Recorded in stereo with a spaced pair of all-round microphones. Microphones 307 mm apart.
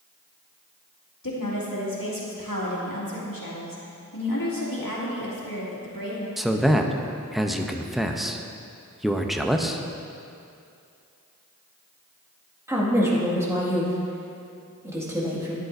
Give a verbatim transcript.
Dick noticed that his face was pallid in the uncertain shadows, and he understood the agony of spirit that the brave... So that, as you confess, you are jealous? How miserable was my youth. It is too late for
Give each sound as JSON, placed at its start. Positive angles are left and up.
{"t": 1.2, "sound": "a woman speaking", "side_deg": 85, "distance_m": 2.5}
{"t": 6.4, "sound": "a man speaking", "side_deg": 0, "distance_m": 0.6}
{"t": 12.7, "sound": "a woman speaking", "side_deg": -10, "distance_m": 1.9}